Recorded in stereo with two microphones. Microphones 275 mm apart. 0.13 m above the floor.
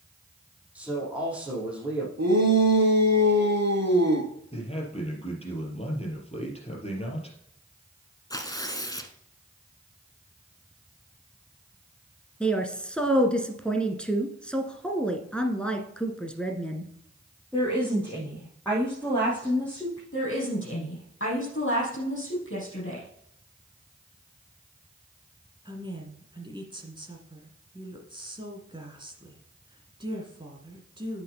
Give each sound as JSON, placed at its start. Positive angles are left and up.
{"t": 0.8, "sound": "a man speaking", "side_deg": -5, "distance_m": 5.5}
{"t": 2.2, "sound": "a shout", "side_deg": -70, "distance_m": 3.0}
{"t": 4.5, "sound": "a man speaking", "side_deg": 20, "distance_m": 3.5}
{"t": 8.3, "sound": "tearing paper", "side_deg": 15, "distance_m": 1.1}
{"t": 12.4, "sound": "a woman speaking", "side_deg": 5, "distance_m": 1.2}
{"t": 17.5, "sound": "a woman speaking", "side_deg": 5, "distance_m": 4.5}
{"t": 20.1, "sound": "a woman speaking", "side_deg": 45, "distance_m": 5.0}
{"t": 25.6, "sound": "a woman speaking", "side_deg": -15, "distance_m": 1.8}